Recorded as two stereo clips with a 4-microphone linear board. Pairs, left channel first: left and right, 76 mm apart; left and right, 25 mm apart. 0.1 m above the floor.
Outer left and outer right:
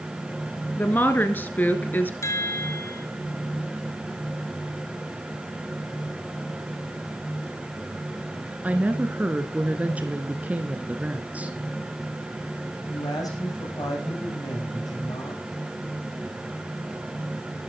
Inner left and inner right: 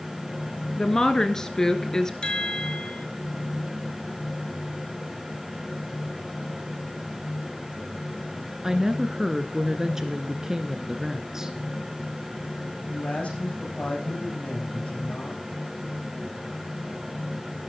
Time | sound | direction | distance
0.8 | a woman speaking | 25° left (ahead or behind) | 1.3 m
2.2 | a chime | 35° left (ahead or behind) | 1.7 m
8.6 | a woman speaking | 20° right (ahead or behind) | 1.1 m
12.9 | a woman speaking | 55° left (ahead or behind) | 6.5 m